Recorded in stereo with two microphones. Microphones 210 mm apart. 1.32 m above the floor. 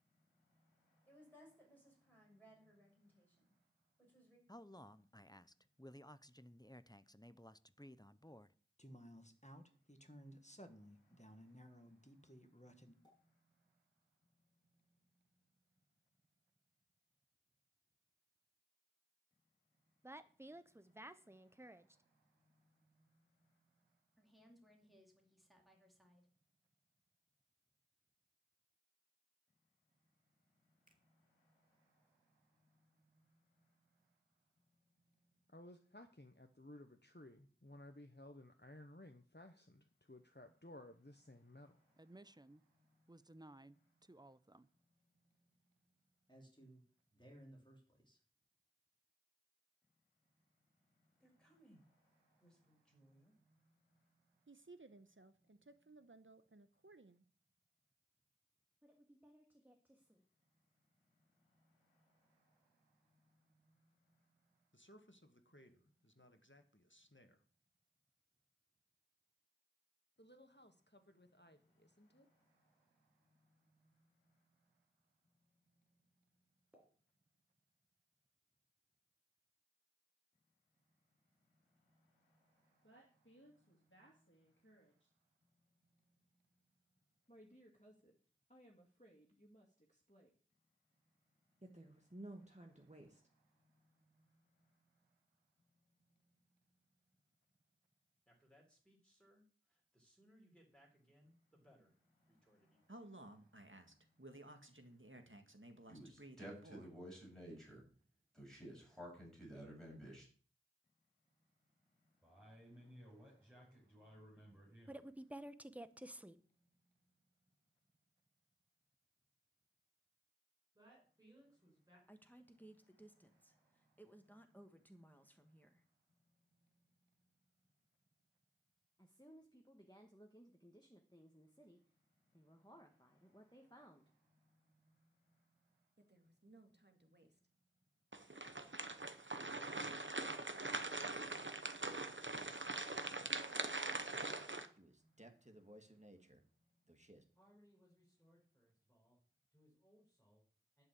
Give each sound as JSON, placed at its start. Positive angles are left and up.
{"t": 1.1, "sound": "a woman speaking", "side_deg": 10, "distance_m": 6.5}
{"t": 4.5, "sound": "a man speaking", "side_deg": 20, "distance_m": 0.5}
{"t": 8.8, "sound": "a man speaking", "side_deg": 35, "distance_m": 1.5}
{"t": 13.0, "sound": "a pop", "side_deg": 20, "distance_m": 6.5}
{"t": 20.0, "sound": "a woman speaking", "side_deg": -10, "distance_m": 0.6}
{"t": 24.2, "sound": "a woman speaking", "side_deg": 0, "distance_m": 2.5}
{"t": 30.9, "sound": "a finger snap", "side_deg": -40, "distance_m": 2.0}
{"t": 35.5, "sound": "a man speaking", "side_deg": 55, "distance_m": 0.7}
{"t": 42.0, "sound": "a woman speaking", "side_deg": -20, "distance_m": 0.6}
{"t": 46.3, "sound": "a man speaking", "side_deg": 20, "distance_m": 3.5}
{"t": 51.2, "sound": "a woman speaking", "side_deg": 5, "distance_m": 6.5}
{"t": 54.5, "sound": "a woman speaking", "side_deg": -65, "distance_m": 0.7}
{"t": 58.8, "sound": "a woman speaking", "side_deg": -10, "distance_m": 1.5}
{"t": 64.7, "sound": "a man speaking", "side_deg": 65, "distance_m": 1.4}
{"t": 70.2, "sound": "a woman speaking", "side_deg": 55, "distance_m": 1.4}
{"t": 76.7, "sound": "a pop", "side_deg": -5, "distance_m": 2.5}
{"t": 82.8, "sound": "a woman speaking", "side_deg": 60, "distance_m": 2.5}
{"t": 87.3, "sound": "a woman speaking", "side_deg": 35, "distance_m": 2.0}
{"t": 91.6, "sound": "a woman speaking", "side_deg": -35, "distance_m": 1.3}
{"t": 98.3, "sound": "a man speaking", "side_deg": 5, "distance_m": 3.5}
{"t": 102.9, "sound": "a man speaking", "side_deg": -70, "distance_m": 1.9}
{"t": 105.9, "sound": "a man speaking", "side_deg": 0, "distance_m": 6.5}
{"t": 112.2, "sound": "a man speaking", "side_deg": -5, "distance_m": 6.5}
{"t": 114.9, "sound": "a woman speaking", "side_deg": -5, "distance_m": 0.8}
{"t": 120.8, "sound": "a woman speaking", "side_deg": -15, "distance_m": 5.0}
{"t": 122.1, "sound": "a woman speaking", "side_deg": 10, "distance_m": 1.5}
{"t": 129.0, "sound": "a woman speaking", "side_deg": 20, "distance_m": 1.2}
{"t": 136.0, "sound": "a woman speaking", "side_deg": -55, "distance_m": 1.9}
{"t": 138.1, "sound": "a rattle", "side_deg": -65, "distance_m": 0.9}
{"t": 144.8, "sound": "a man speaking", "side_deg": -35, "distance_m": 1.6}
{"t": 147.3, "sound": "a man speaking", "side_deg": 15, "distance_m": 5.0}